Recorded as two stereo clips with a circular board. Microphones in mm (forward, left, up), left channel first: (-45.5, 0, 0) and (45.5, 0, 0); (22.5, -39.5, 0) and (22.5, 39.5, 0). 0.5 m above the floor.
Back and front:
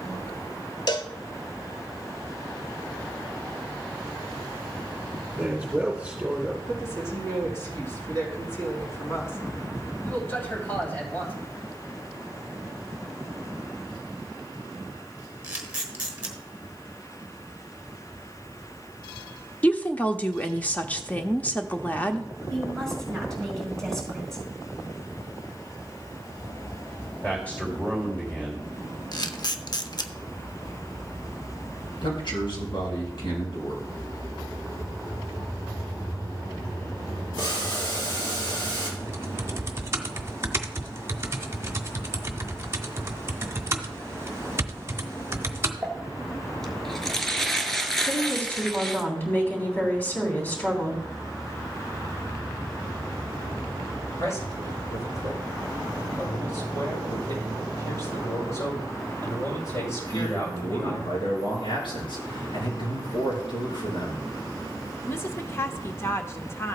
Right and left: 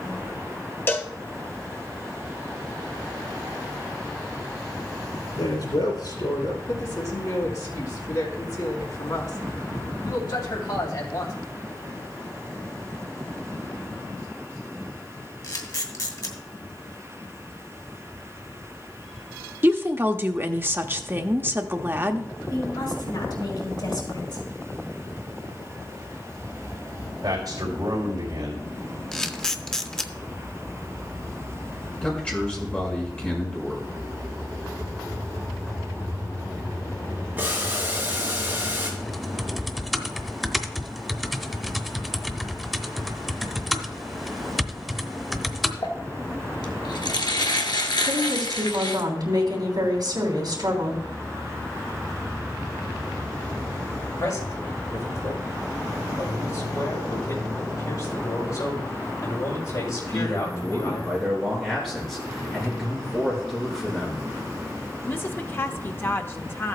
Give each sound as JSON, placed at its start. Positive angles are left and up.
{"t": 0.9, "sound": "a cowbell", "azimuth_deg": -150, "distance_m": 0.8}
{"t": 5.4, "sound": "a man speaking", "azimuth_deg": -80, "distance_m": 4.5}
{"t": 6.7, "sound": "a woman speaking", "azimuth_deg": -120, "distance_m": 4.0}
{"t": 10.0, "sound": "a man speaking", "azimuth_deg": -115, "distance_m": 2.5}
{"t": 15.4, "sound": "a camera shutter", "azimuth_deg": -70, "distance_m": 1.8}
{"t": 19.6, "sound": "a woman speaking", "azimuth_deg": 120, "distance_m": 0.8}
{"t": 22.5, "sound": "a woman speaking", "azimuth_deg": -95, "distance_m": 4.5}
{"t": 27.2, "sound": "a man speaking", "azimuth_deg": 110, "distance_m": 3.0}
{"t": 29.1, "sound": "a camera shutter", "azimuth_deg": -170, "distance_m": 0.7}
{"t": 32.0, "sound": "a man speaking", "azimuth_deg": -165, "distance_m": 4.5}
{"t": 37.4, "sound": "boiling", "azimuth_deg": 155, "distance_m": 3.5}
{"t": 39.0, "sound": "typing on a keyboard", "azimuth_deg": -5, "distance_m": 0.8}
{"t": 45.8, "sound": "crumpling", "azimuth_deg": -95, "distance_m": 1.3}
{"t": 48.0, "sound": "a woman speaking", "azimuth_deg": 110, "distance_m": 3.0}
{"t": 54.2, "sound": "a man speaking", "azimuth_deg": -130, "distance_m": 6.0}
{"t": 60.1, "sound": "a man speaking", "azimuth_deg": -175, "distance_m": 6.0}
{"t": 65.1, "sound": "a woman speaking", "azimuth_deg": -135, "distance_m": 0.9}